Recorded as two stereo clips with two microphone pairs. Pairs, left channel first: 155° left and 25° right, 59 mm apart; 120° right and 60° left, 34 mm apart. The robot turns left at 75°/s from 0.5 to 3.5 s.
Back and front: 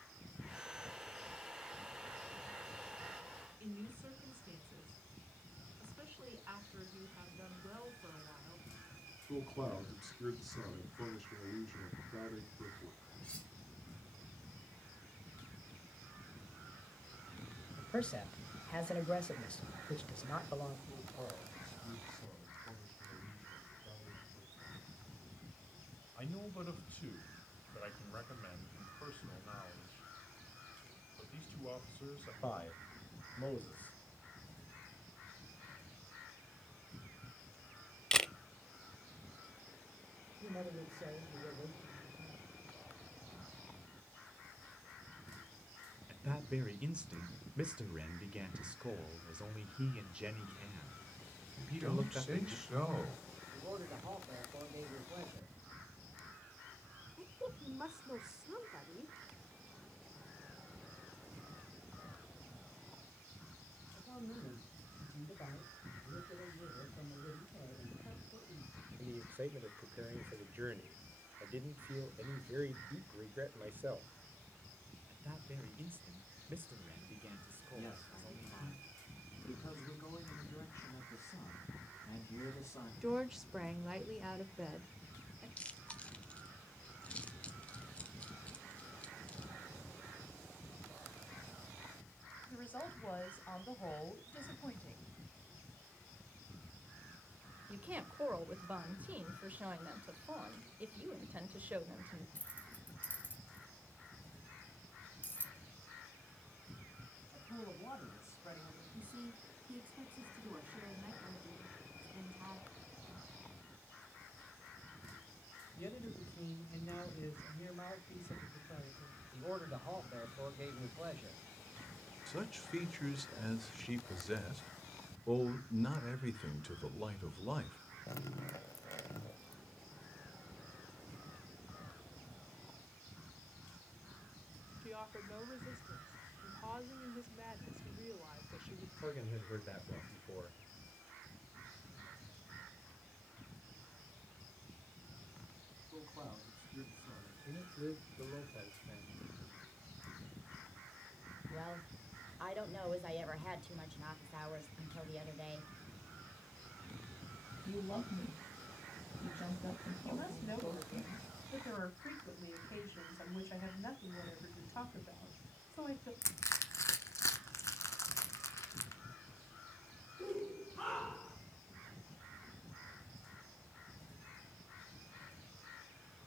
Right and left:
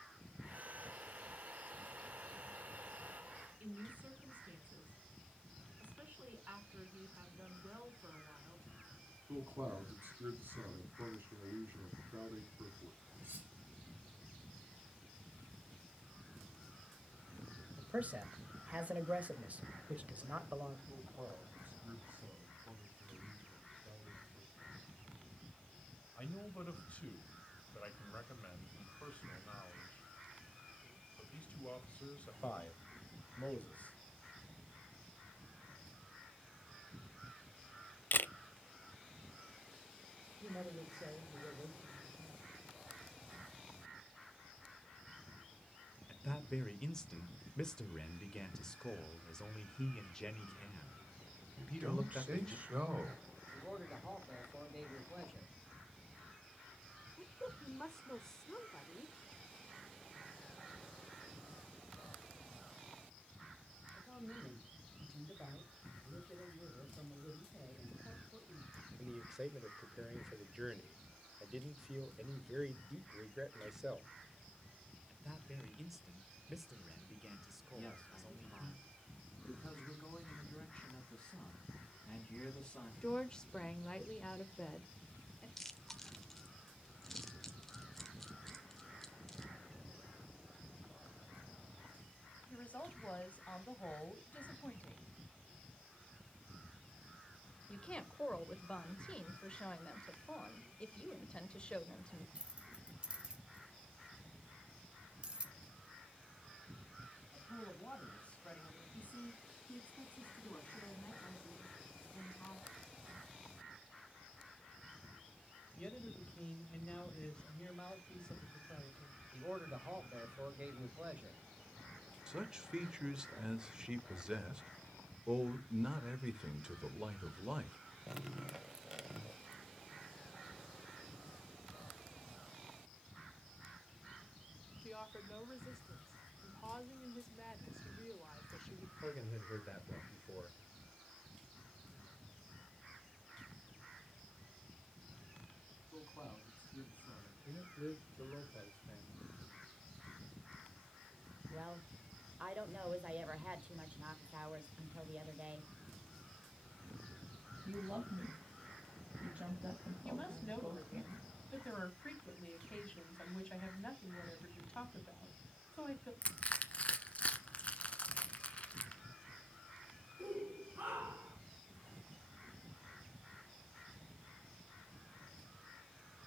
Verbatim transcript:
In these circumstances, especially after you have done well for a while, full clouds obscured the sun and furnished an illusion of crowded earthwork. The percept has an aggressiveness which does not belong to the world. I know but of two that I can recommend from personal knowledge. But these two officers are five. Moses. You never would say you were waiting. At that very instant, Mister Wren began to scold as only he and Jenny can. Peter Don't looked up and so. You ordered a halt there for a neighbor's pleasure. I thought you must know somebody. Upon leaving, he turned about, lifted a river from the little head and cut for each. In the excitement of preparing for the journey, I didn't feel any very deep regret myself. At that very instant, Mister Wren began to scold. Yes, as only he. Because we're going in the direction of the sun, and here the sun. George sprang lightly out of bed. The result was, on the whole, disappointing. You can't quarrel with Bonteen for showing them to Fawn, if you intend to show them to me. A pool of water is spreading over. You see, he expects us to do a full night review in half. The editor became, and now is, a mere mouthpiece of the proprietor. He ordered a halt, therefore gave me pleasure. Such features as she possessed owe not everything to the light of life. She offered no resistance, and pausing in his madness, he realized that she would... Horgan had heard that one before. Full clouds obscured the sun. In it lived the Lopez family. Well, I don't know as I ever had too much in office hours until the other day. You love me. You jumped up and You must know, Horgan, that there are frequently occasions on which I have nothing whatever to talk about, so I feel...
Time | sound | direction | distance
3.6 | a woman speaking | 35° left | 3.5 m
9.3 | a man speaking | 65° left | 4 m
13.2 | cutlery clinking | 85° left | 4.5 m
17.8 | a man speaking | 90° left | 1.2 m
20.9 | a man speaking | 80° left | 2.5 m
26.1 | a man speaking | 145° right | 1.9 m
32.4 | a man speaking | 145° right | 1.4 m
38.1 | a camera shutter | 120° right | 0.6 m
40.4 | a man speaking | 10° left | 1.8 m
46.1 | a man speaking | 65° right | 1.0 m
51.6 | a man speaking | 50° left | 1.9 m
53.5 | a man speaking | 25° right | 1.7 m
57.2 | a woman speaking | 75° right | 0.8 m
63.9 | a woman speaking | 160° left | 2 m
69.0 | a man speaking | 10° right | 1.0 m
75.1 | a man speaking | 20° right | 1.3 m
77.7 | a man speaking | 175° left | 3 m
83.0 | a woman speaking | 90° right | 0.9 m
85.6 | chewing | 175° left | 1.2 m
92.5 | a woman speaking | 150° right | 1.6 m
97.7 | a woman speaking | 70° right | 1.3 m
102.3 | keys jangling | 110° left | 1.0 m
107.3 | a man speaking | 170° right | 3 m
108.9 | a woman speaking | 85° right | 2.5 m
115.8 | a man speaking | 170° right | 1.8 m
119.3 | a man speaking | 35° left | 2 m
122.3 | a man speaking | 65° left | 0.9 m
128.1 | dripping | 135° left | 0.6 m
134.8 | a woman speaking | 65° right | 0.9 m
139.0 | a man speaking | 170° right | 1.2 m
145.9 | a man speaking | 90° right | 2.5 m
147.4 | a man speaking | 95° right | 1.4 m
151.5 | a woman speaking | 45° left | 1.3 m
157.7 | a woman speaking | 105° left | 1.7 m
160.0 | a woman speaking | 175° right | 3 m
166.2 | crushing | 170° right | 1.3 m
170.2 | a shout | 80° left | 4.5 m